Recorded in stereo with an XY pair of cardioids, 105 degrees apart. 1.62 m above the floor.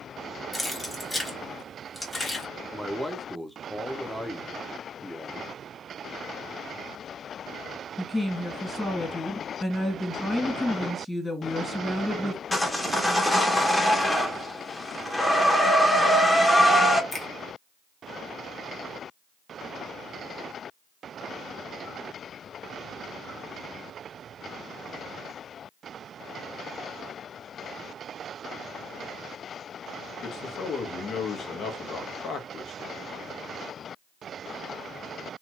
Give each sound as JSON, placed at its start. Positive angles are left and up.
{"t": 0.5, "sound": "keys jangling", "azimuth_deg": 15, "distance_m": 1.4}
{"t": 2.7, "sound": "a man speaking", "azimuth_deg": 0, "distance_m": 0.7}
{"t": 8.0, "sound": "a woman speaking", "azimuth_deg": 15, "distance_m": 1.7}
{"t": 12.5, "sound": "sawing", "azimuth_deg": 10, "distance_m": 0.9}
{"t": 17.1, "sound": "a finger snap", "azimuth_deg": 35, "distance_m": 1.2}
{"t": 30.2, "sound": "a man speaking", "azimuth_deg": 60, "distance_m": 1.0}